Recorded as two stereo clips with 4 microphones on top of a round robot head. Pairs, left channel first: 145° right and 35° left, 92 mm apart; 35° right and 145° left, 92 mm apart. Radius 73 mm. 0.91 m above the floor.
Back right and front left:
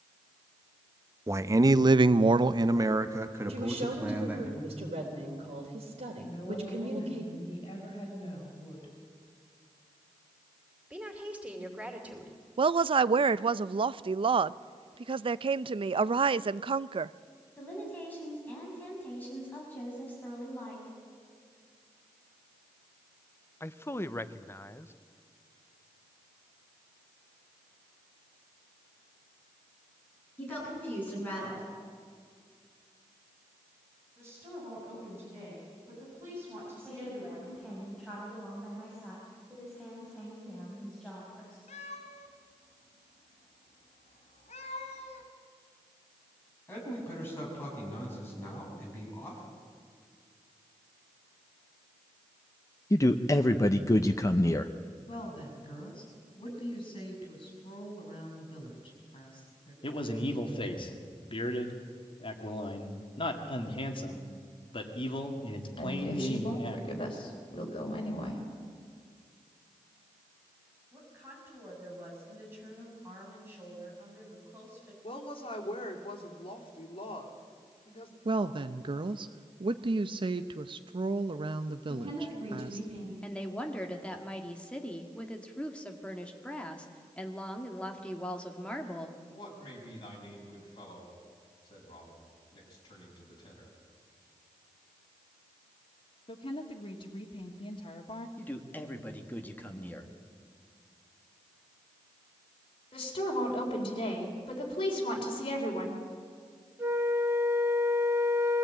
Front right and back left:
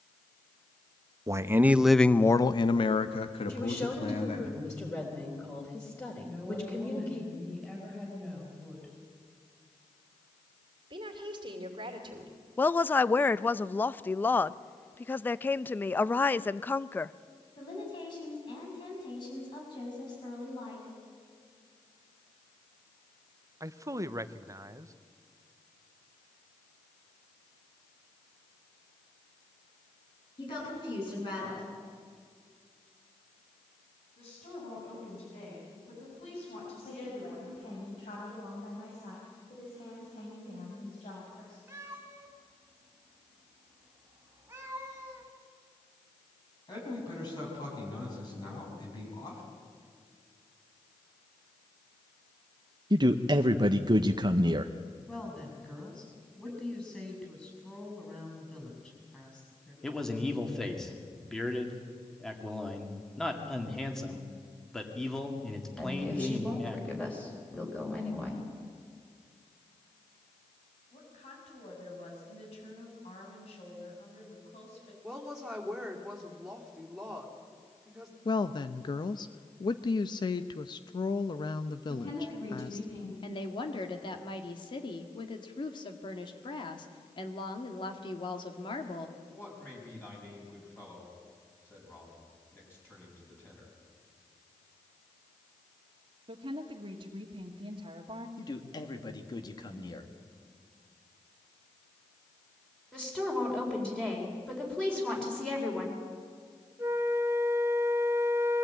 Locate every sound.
1.3 s a man speaking: 95° left, 0.9 m; by 4.5 s 40° right, 2 m
3.5 s a woman speaking: 30° left, 3.5 m
6.2 s a woman speaking: 110° right, 7 m
10.9 s a woman speaking: 110° left, 3 m
12.6 s a woman speaking: 35° left, 0.5 m
17.6 s a woman speaking: 75° right, 6 m
23.6 s a man speaking: 165° left, 0.8 m
30.4 s a woman speaking: 75° right, 8.5 m
34.2 s a woman speaking: 30° right, 7.5 m
36.9 s a woman speaking: 60° right, 5 m
41.7 s a cat meowing: 145° right, 2 m
46.7 s a man speaking: 80° right, 6 m
52.9 s a man speaking: 165° left, 0.7 m
55.1 s a woman speaking: 110° right, 6.5 m
59.8 s a man speaking: 120° right, 2 m
65.8 s a woman speaking: 110° right, 4.5 m
70.9 s a woman speaking: 35° right, 7.5 m
75.0 s a woman speaking: 125° right, 3.5 m
78.2 s a woman speaking: 5° left, 0.6 m
81.9 s a woman speaking: straight ahead, 8.5 m
83.2 s a woman speaking: 70° right, 1.8 m
89.3 s a man speaking: 100° right, 6 m
96.3 s a woman speaking: 175° right, 1.5 m
98.4 s a man speaking: 75° right, 1.7 m
102.9 s a woman speaking: 115° right, 4 m
106.8 s a flute: 90° left, 1.2 m